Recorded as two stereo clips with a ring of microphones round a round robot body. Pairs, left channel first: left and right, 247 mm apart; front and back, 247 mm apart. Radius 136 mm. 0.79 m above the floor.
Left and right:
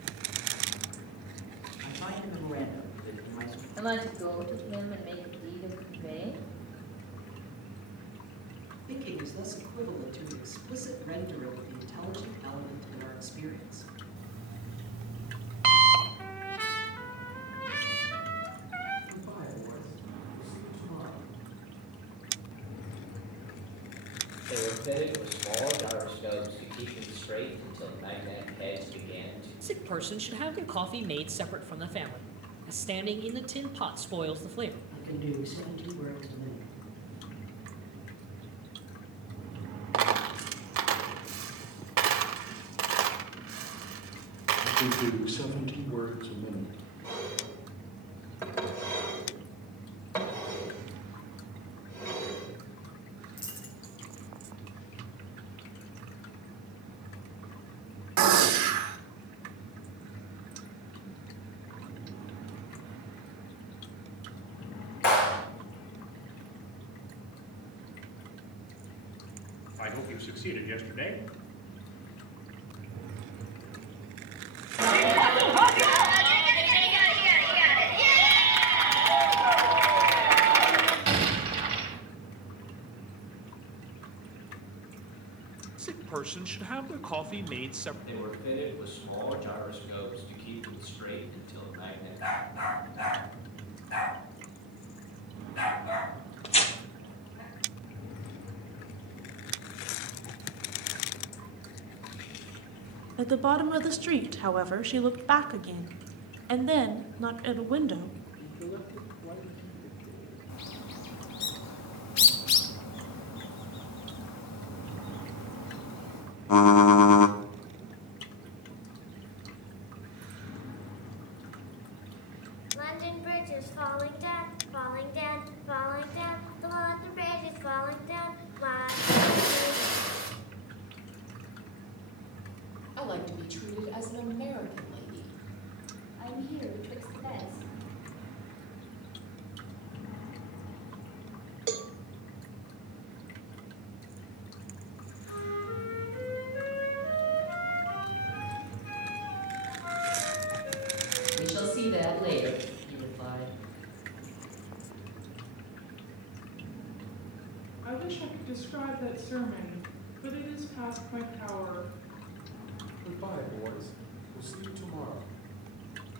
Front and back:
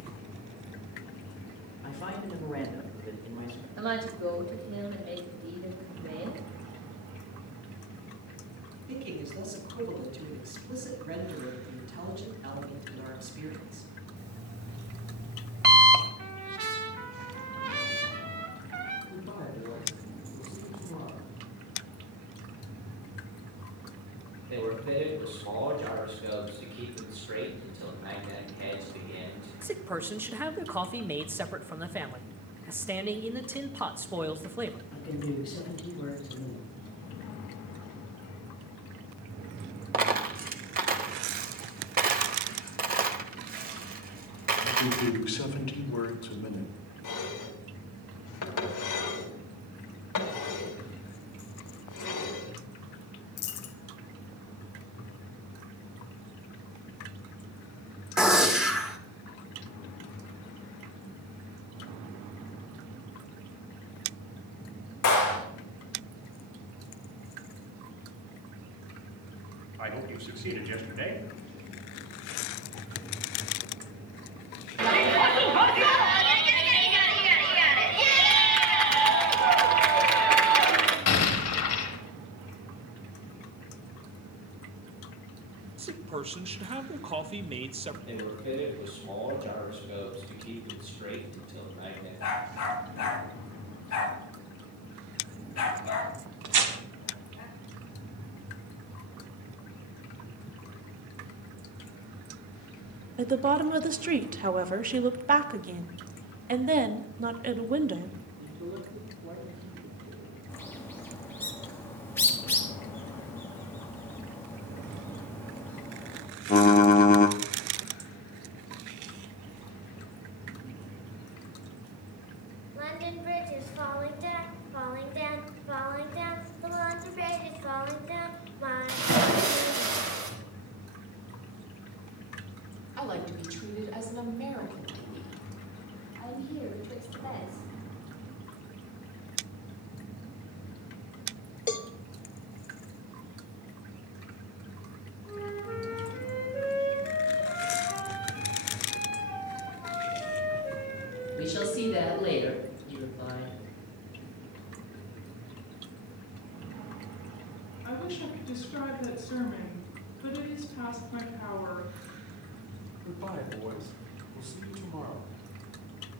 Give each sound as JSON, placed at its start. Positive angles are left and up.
{"t": 1.8, "sound": "a woman speaking", "azimuth_deg": 65, "distance_m": 3.0}
{"t": 3.8, "sound": "a woman speaking", "azimuth_deg": -175, "distance_m": 2.0}
{"t": 8.9, "sound": "a man speaking", "azimuth_deg": -145, "distance_m": 6.0}
{"t": 14.2, "sound": "an alarm clock", "azimuth_deg": -130, "distance_m": 2.0}
{"t": 16.2, "sound": "a trumpet", "azimuth_deg": 170, "distance_m": 1.9}
{"t": 19.1, "sound": "a man speaking", "azimuth_deg": 65, "distance_m": 4.0}
{"t": 24.5, "sound": "a man speaking", "azimuth_deg": 155, "distance_m": 3.0}
{"t": 29.6, "sound": "a man speaking", "azimuth_deg": -110, "distance_m": 0.9}
{"t": 34.9, "sound": "a man speaking", "azimuth_deg": 75, "distance_m": 7.0}
{"t": 39.9, "sound": "a dropped coin", "azimuth_deg": -125, "distance_m": 1.2}
{"t": 44.6, "sound": "a man speaking", "azimuth_deg": 15, "distance_m": 3.0}
{"t": 47.0, "sound": "dishes clattering", "azimuth_deg": 10, "distance_m": 2.0}
{"t": 53.4, "sound": "a dropped coin", "azimuth_deg": 20, "distance_m": 0.9}
{"t": 58.2, "sound": "a gunshot", "azimuth_deg": -90, "distance_m": 1.4}
{"t": 65.0, "sound": "a clap", "azimuth_deg": 40, "distance_m": 8.0}
{"t": 69.8, "sound": "a man speaking", "azimuth_deg": 140, "distance_m": 3.0}
{"t": 74.8, "sound": "a shout", "azimuth_deg": -170, "distance_m": 2.0}
{"t": 81.1, "sound": "an explosion", "azimuth_deg": -20, "distance_m": 1.8}
{"t": 85.8, "sound": "a man speaking", "azimuth_deg": -170, "distance_m": 0.8}
{"t": 88.1, "sound": "a man speaking", "azimuth_deg": 110, "distance_m": 7.5}
{"t": 92.2, "sound": "a dog barking", "azimuth_deg": 45, "distance_m": 6.0}
{"t": 96.4, "sound": "tearing paper", "azimuth_deg": 155, "distance_m": 1.6}
{"t": 103.2, "sound": "a woman speaking", "azimuth_deg": -120, "distance_m": 1.1}
{"t": 108.4, "sound": "a man speaking", "azimuth_deg": 140, "distance_m": 1.9}
{"t": 110.5, "sound": "a bird", "azimuth_deg": 80, "distance_m": 1.0}
{"t": 116.5, "sound": "typing on a keyboard", "azimuth_deg": 65, "distance_m": 0.7}
{"t": 122.8, "sound": "singing", "azimuth_deg": 125, "distance_m": 1.3}
{"t": 128.9, "sound": "a splash", "azimuth_deg": 145, "distance_m": 3.5}
{"t": 133.0, "sound": "a woman speaking", "azimuth_deg": 160, "distance_m": 4.5}
{"t": 136.2, "sound": "a woman speaking", "azimuth_deg": 75, "distance_m": 5.5}
{"t": 141.7, "sound": "a cowbell", "azimuth_deg": -55, "distance_m": 1.1}
{"t": 145.3, "sound": "a flute", "azimuth_deg": 100, "distance_m": 5.0}
{"t": 151.4, "sound": "a woman speaking", "azimuth_deg": 55, "distance_m": 4.0}
{"t": 157.8, "sound": "a woman speaking", "azimuth_deg": 50, "distance_m": 4.0}
{"t": 163.0, "sound": "a man speaking", "azimuth_deg": 160, "distance_m": 5.0}